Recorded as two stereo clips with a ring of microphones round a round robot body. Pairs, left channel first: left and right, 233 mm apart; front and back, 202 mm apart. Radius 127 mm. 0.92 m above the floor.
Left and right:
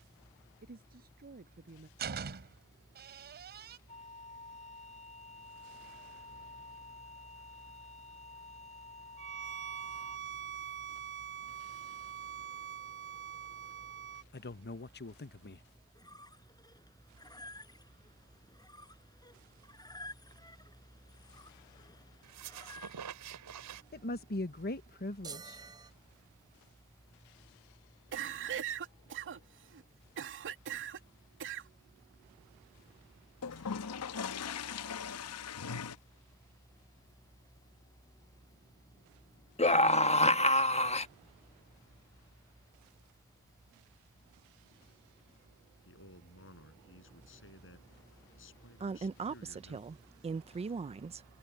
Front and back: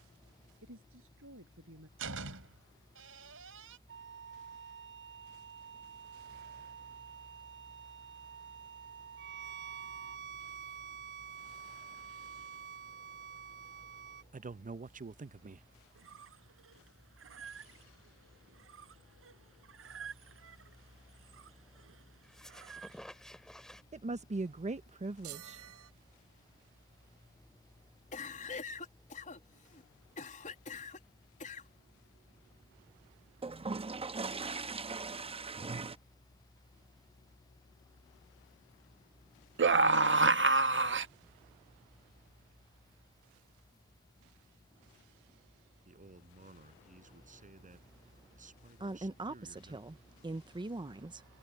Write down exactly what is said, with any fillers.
It is destroyed for the Amazonia. I don't know what you will think of me. It must be a great privilege. On an opposite hill, in three lines,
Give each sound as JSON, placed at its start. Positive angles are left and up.
{"t": 0.6, "sound": "a woman speaking", "azimuth_deg": -145}
{"t": 2.0, "sound": "a door slam", "azimuth_deg": -140}
{"t": 3.9, "sound": "a flute", "azimuth_deg": 155}
{"t": 9.2, "sound": "a violin", "azimuth_deg": -135}
{"t": 14.3, "sound": "a man speaking", "azimuth_deg": 130}
{"t": 15.9, "sound": "a squeak", "azimuth_deg": 165}
{"t": 22.2, "sound": "a squeak", "azimuth_deg": -90}
{"t": 23.9, "sound": "a woman speaking", "azimuth_deg": 130}
{"t": 25.2, "sound": "a chime", "azimuth_deg": -165}
{"t": 28.1, "sound": "a cough", "azimuth_deg": -55}
{"t": 33.4, "sound": "a toilet flushing", "azimuth_deg": 115}
{"t": 39.6, "sound": "a scream", "azimuth_deg": 155}
{"t": 45.9, "sound": "a man speaking", "azimuth_deg": 130}
{"t": 48.8, "sound": "a woman speaking", "azimuth_deg": -130}